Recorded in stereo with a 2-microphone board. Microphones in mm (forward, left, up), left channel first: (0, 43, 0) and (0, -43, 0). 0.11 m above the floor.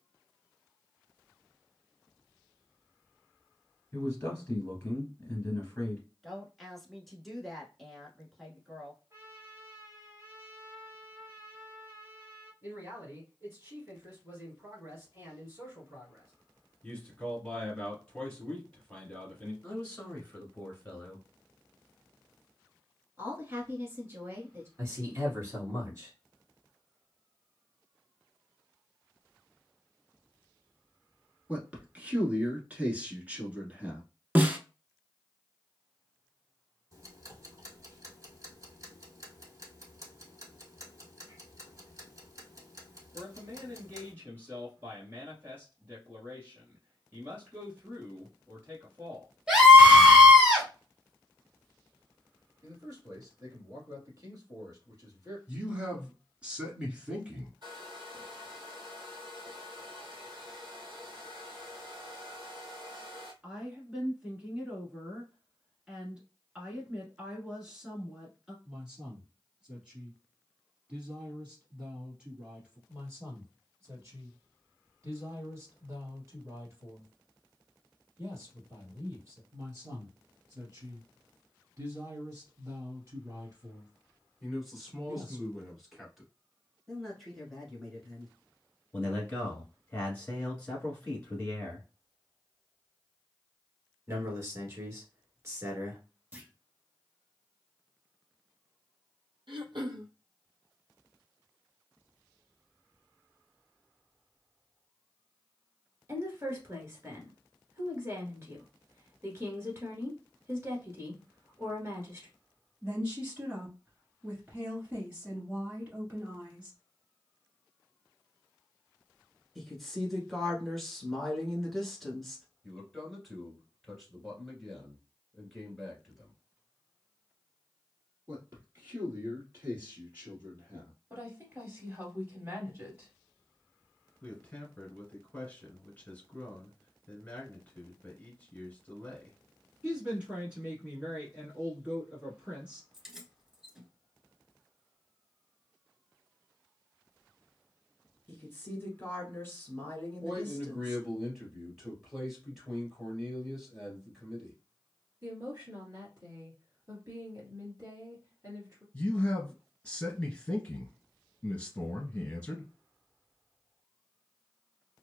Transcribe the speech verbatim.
It was dusty-looking and unafraid. "Don't ask me to do that, Aunt," replied the girl. In reality, its chief interest was in progress and in social progress. Used to call by about twice a week to find out if any... I was sorry for the poor fellow. All the happiness and joy that... I see ever so much. What peculiar tastes you children have. For if a man engage himself by a manifest declaration, he must go through or take a fall. In the first place, they can walk about the king's forest, which is very... You have set me thinking. I have been thinking it over, and I admit I was somewhat... Uh, my son, said she, desirest thou to ride forth? My son, said she, desirest thou to ride forth? Yes, with thy leave, said my son, said she, desirest thou to ride forth? He knows the smallest yes. movement of his captain. They'll not treat her bad, you made it then. When they let go, Tad sailed several feet through the air. Numberless centuries, et cetera. In the first place, then, who examined you? The king's attorney, his deputy, or a magistrate? Then she stood up, with pale face and wide-open eyes. He could see the gardener smiling in the distance. He looked down the tube, touched the button again, and came back to them. What peculiar tastes you children have. But I think I see how we can manage it. We have tampered with a question which has grown in magnitude by each year's delay. He's been trying to make me marry an old goat of a prince. He could see the gardener smiling in the distance. Quite an agreeable interview took place between Cornelius and the committee. The emotion on that day of being at midday and of... Tr- you have set me thinking, Miss Thorne, he answered.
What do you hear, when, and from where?
3.9 s a man speaking: 20° left (ahead or behind), 1.3 m
6.2 s a woman speaking: centre (ahead or behind), 1.1 m
9.1 s a trumpet: 35° right (ahead or behind), 1.8 m
12.6 s a man speaking: 30° right (ahead or behind), 1.8 m
16.8 s a man speaking: 15° left (ahead or behind), 1.7 m
19.6 s a man speaking: 20° left (ahead or behind), 1.1 m
23.2 s a woman speaking: 30° right (ahead or behind), 1.3 m
24.8 s a man speaking: 35° right (ahead or behind), 1.7 m
31.5 s a man speaking: 15° right (ahead or behind), 1.1 m
34.4 s a snare drum: 20° right (ahead or behind), 0.6 m
36.9 s ticking: 35° right (ahead or behind), 1.5 m
43.1 s a man speaking: 30° right (ahead or behind), 1.2 m
49.5 s a scream: 10° right (ahead or behind), 1.2 m
52.6 s a man speaking: 40° right (ahead or behind), 1.5 m
55.5 s a man speaking: 15° right (ahead or behind), 1.5 m
57.6 s a hair dryer: 65° right (ahead or behind), 0.8 m
63.4 s a woman speaking: 10° right (ahead or behind), 1.2 m
68.7 s a man speaking: 10° right (ahead or behind), 1.7 m
72.9 s a man speaking: 35° right (ahead or behind), 1.7 m
79.5 s a man speaking: 40° right (ahead or behind), 1.8 m
84.4 s a man speaking: centre (ahead or behind), 1.5 m
86.9 s a man speaking: 5° left (ahead or behind), 1.1 m
88.9 s a man speaking: 20° left (ahead or behind), 1.2 m
94.1 s a man speaking: 35° right (ahead or behind), 1.3 m
96.3 s a clunk: 20° right (ahead or behind), 1.0 m
99.5 s throat clearing: 70° right (ahead or behind), 0.6 m
106.1 s a woman speaking: 35° right (ahead or behind), 1.3 m
112.8 s a woman speaking: 20° right (ahead or behind), 1.5 m
119.5 s a woman speaking: centre (ahead or behind), 1.1 m
122.6 s a man speaking: centre (ahead or behind), 1.6 m
128.3 s a man speaking: 30° right (ahead or behind), 1.4 m
131.1 s a woman speaking: 25° right (ahead or behind), 1.9 m
134.2 s a man speaking: 20° left (ahead or behind), 1.8 m
139.8 s a woman speaking: 15° right (ahead or behind), 1.4 m
142.9 s keys jangling: 10° right (ahead or behind), 1.0 m
148.3 s a woman speaking: 25° left (ahead or behind), 1.2 m
150.2 s a man speaking: centre (ahead or behind), 1.8 m
155.2 s a woman speaking: 40° right (ahead or behind), 1.8 m
158.9 s a man speaking: 15° left (ahead or behind), 1.7 m